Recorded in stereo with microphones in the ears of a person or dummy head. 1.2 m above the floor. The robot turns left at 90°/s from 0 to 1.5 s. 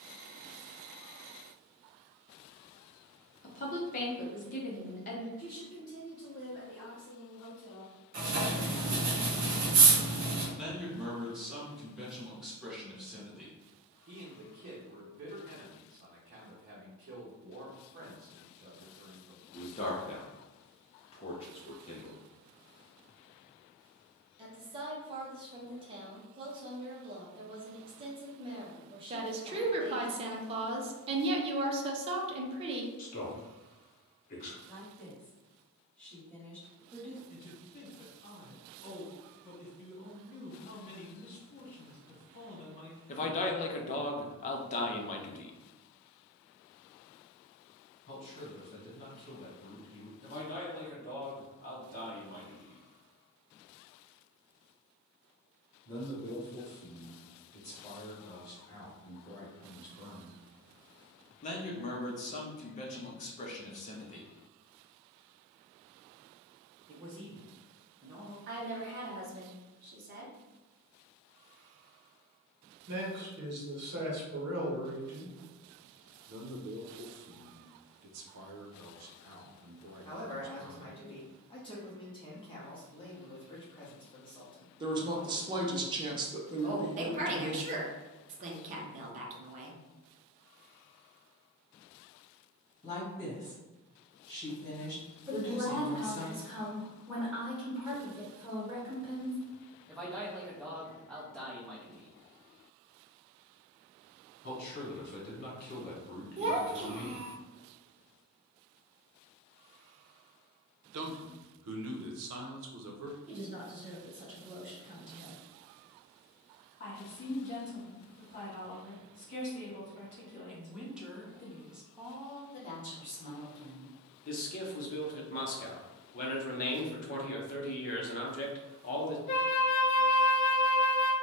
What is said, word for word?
A public banquet was given him, and you should continue to live at the Odyssey Hotel. Lanyard murmured some conventional expression of sympathy. He and the kid were bitter enemies on account of having killed warm friends of each other during the... It was dark now. Torches were kindled. At the side farthest from the town, close under a bluff, there was an extensive meadow. That is true, replied Santa Claus, and yet you are so soft and pretty. Stop. Excellent. Like this. She finished. But if you think that I, oh, but if you only knew how many misfortunes have fallen on my... If I die like a dog, I'll die in my duty. How sure if I did not kill that brute, he would... If I die like a dog, I'll die in my duty. Then the willful fiend inspired us out and bright on his burn. Lanyard murmured some conventional expression of sympathy. It was evening. No. I've never had a husband, she said. Next is the sarsaparilla region. Then the willful fiend inspired us out and bright. However, as was my duty, I took with me ten camels laden with rich presents for the Sultan. There was not the slightest chance that there would be... Oh, big party, I'm sure, exclaimed Captain Bill, backing away. Like this, she finished the producing her son. Has come when I can part with it for a recompense. If I die like a dog, I'll die in my duty. Felt sure that if I did not kill that brute, he would kill me. Duncan, who knew that silence was a virtue. He does not deserve that such a blow should come to him. I have seen the gentleman, replied Oliver, scarcely able to articulate. Winter is all... The bachelor smiled again. This skiff was built at Moscow. Let it remain for twenty or thirty years an object, all the...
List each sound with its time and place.
3.4 s a woman speaking: 40° left (ahead or behind), 0.7 m
5.4 s a woman speaking: 20° left (ahead or behind), 0.8 m
8.1 s writing: 40° right (ahead or behind), 1.3 m
10.6 s a man speaking: 5° right (ahead or behind), 0.9 m
14.1 s a man speaking: 45° right (ahead or behind), 0.7 m
19.5 s a man speaking: 25° left (ahead or behind), 0.6 m
24.4 s a woman speaking: 25° right (ahead or behind), 0.6 m
29.1 s a woman speaking: 35° right (ahead or behind), 0.5 m
33.0 s a man speaking: 40° left (ahead or behind), 1.1 m
34.7 s a woman speaking: 10° left (ahead or behind), 1.2 m
37.3 s a man speaking: 40° left (ahead or behind), 1.4 m
43.1 s a man speaking: 35° left (ahead or behind), 0.5 m
48.1 s a man speaking: 35° left (ahead or behind), 1.5 m
50.2 s a man speaking: 45° left (ahead or behind), 1.2 m
55.9 s a man speaking: 25° left (ahead or behind), 1.2 m
61.4 s a man speaking: 40° left (ahead or behind), 0.6 m
66.9 s a man speaking: 20° right (ahead or behind), 0.5 m
68.5 s a woman speaking: 50° right (ahead or behind), 1.0 m
72.9 s a man speaking: 50° right (ahead or behind), 0.8 m
76.3 s a man speaking: 70° right (ahead or behind), 0.6 m
80.0 s a man speaking: 25° left (ahead or behind), 0.8 m
84.8 s a woman speaking: 20° right (ahead or behind), 0.6 m
86.6 s a woman speaking: 40° right (ahead or behind), 0.5 m
92.8 s a woman speaking: 35° left (ahead or behind), 1.4 m
95.3 s a woman speaking: 5° right (ahead or behind), 1.0 m
99.9 s a man speaking: 5° left (ahead or behind), 0.7 m
104.4 s a man speaking: 50° left (ahead or behind), 1.2 m
106.4 s a child speaking: 35° right (ahead or behind), 0.6 m
110.9 s a man speaking: 80° right, 0.7 m
113.3 s a woman speaking: 35° right (ahead or behind), 1.4 m
116.8 s a woman speaking: 40° left (ahead or behind), 1.4 m
120.5 s a woman speaking: 5° right (ahead or behind), 0.6 m
122.5 s a woman speaking: 40° left (ahead or behind), 1.1 m
124.2 s a man speaking: 40° left (ahead or behind), 0.7 m
129.3 s a flute: 40° left (ahead or behind), 0.6 m